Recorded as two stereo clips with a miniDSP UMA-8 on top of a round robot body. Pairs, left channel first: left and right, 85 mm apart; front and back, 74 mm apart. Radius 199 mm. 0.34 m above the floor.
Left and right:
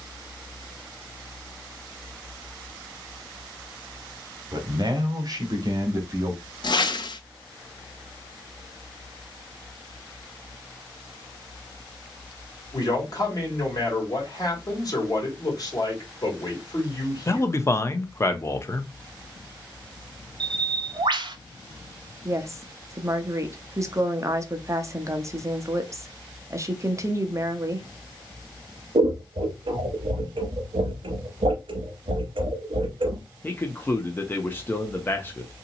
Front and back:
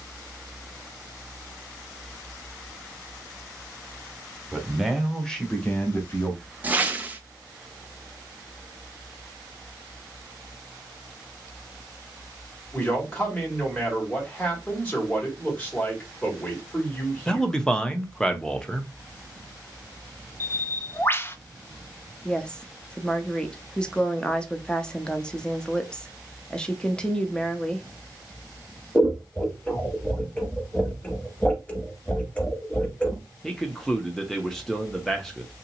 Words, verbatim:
But now she began to feel we don't come in no matter what happens or what it looks like, but wait for you. That will be fine, cried Walter. Yes, said Marguerite, whose glowing eyes were fastened on Suzanne's lips, as she continued merrily. He concluded that they were still in the basket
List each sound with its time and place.
4.5 s a man speaking: 100° right, 1.5 m; by 6.4 s 45° right, 1.5 m
6.6 s a whoosh: 115° left, 0.7 m
12.7 s a man speaking: 65° left, 2.0 m
17.3 s a man speaking: 70° left, 0.9 m
20.4 s a bird: 60° right, 0.5 m
22.2 s a woman speaking: 70° right, 0.9 m
28.9 s scissors: 75° right, 0.6 m
33.4 s a man speaking: 80° left, 0.9 m